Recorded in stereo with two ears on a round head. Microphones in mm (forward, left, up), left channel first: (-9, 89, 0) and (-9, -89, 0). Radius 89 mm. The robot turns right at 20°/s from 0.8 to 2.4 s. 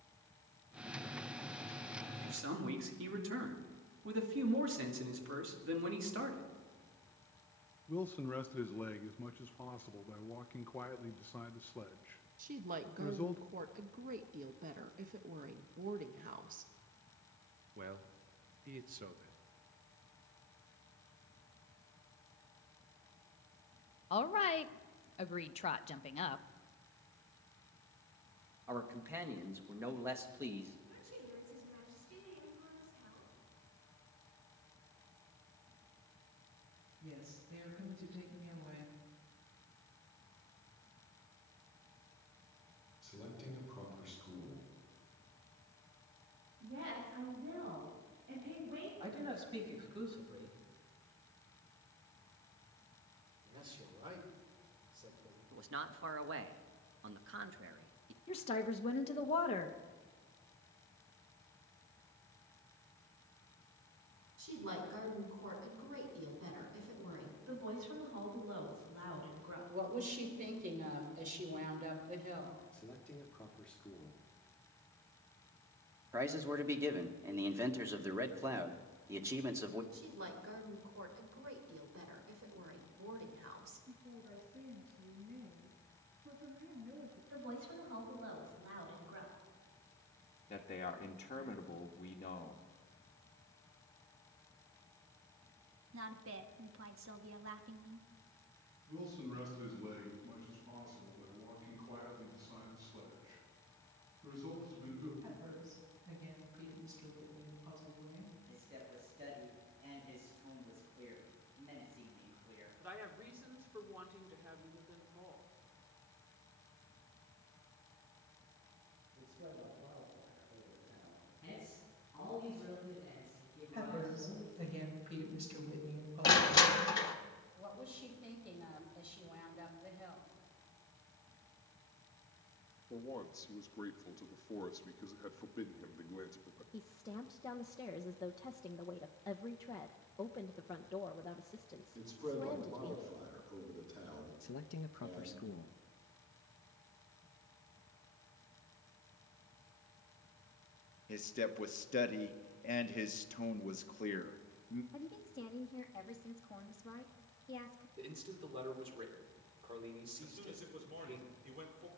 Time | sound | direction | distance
2.1 | a man speaking | 65° right (ahead or behind) | 2.5 m
7.9 | a man speaking | 10° left (ahead or behind) | 0.6 m
12.4 | a woman speaking | 45° right (ahead or behind) | 0.8 m
17.8 | a man speaking | 45° right (ahead or behind) | 0.8 m
24.1 | a woman speaking | 30° left (ahead or behind) | 0.6 m
28.7 | a man speaking | 15° right (ahead or behind) | 1.6 m
30.9 | a woman speaking | 85° right | 9 m
37.0 | a woman speaking | 55° right (ahead or behind) | 6.5 m
43.0 | a man speaking | centre (ahead or behind) | 10 m
46.6 | a woman speaking | 65° right (ahead or behind) | 6.5 m
49.0 | a man speaking | 25° right (ahead or behind) | 5.5 m
53.5 | a man speaking | 25° right (ahead or behind) | 4 m
55.5 | a man speaking | 70° right (ahead or behind) | 1.1 m
58.3 | a woman speaking | 30° left (ahead or behind) | 1.0 m
64.4 | a woman speaking | 70° right (ahead or behind) | 7 m
67.5 | a woman speaking | 80° right | 6.5 m
69.7 | a woman speaking | 45° right (ahead or behind) | 4 m
72.7 | a man speaking | 5° left (ahead or behind) | 2.0 m
76.1 | a man speaking | 15° right (ahead or behind) | 1.6 m
79.9 | a woman speaking | 80° right | 3.5 m
83.9 | a woman speaking | 65° right (ahead or behind) | 9.5 m
87.3 | a woman speaking | 70° right (ahead or behind) | 7 m
90.5 | a man speaking | 35° left (ahead or behind) | 1.2 m
95.9 | a woman speaking | 75° right (ahead or behind) | 1.5 m
98.9 | a man speaking | 20° right (ahead or behind) | 9 m
105.2 | a woman speaking | 20° right (ahead or behind) | 7.5 m
108.5 | a man speaking | 30° right (ahead or behind) | 8 m
112.8 | a woman speaking | 10° right (ahead or behind) | 2.5 m
119.2 | a man speaking | 45° right (ahead or behind) | 6 m
121.4 | a man speaking | 10° left (ahead or behind) | 10 m
123.7 | a woman speaking | 30° right (ahead or behind) | 5 m
126.2 | crushing | 20° left (ahead or behind) | 1.5 m
127.6 | a woman speaking | 5° right (ahead or behind) | 4.5 m
132.9 | a man speaking | 20° left (ahead or behind) | 1.2 m
136.7 | a woman speaking | 20° left (ahead or behind) | 0.7 m
141.9 | a man speaking | 20° right (ahead or behind) | 6 m
144.4 | a man speaking | 75° left (ahead or behind) | 0.6 m
151.1 | a man speaking | 40° left (ahead or behind) | 1.0 m
154.9 | a woman speaking | 20° left (ahead or behind) | 1.5 m
158.0 | a man speaking | 30° right (ahead or behind) | 3 m
160.2 | a man speaking | 40° right (ahead or behind) | 3.5 m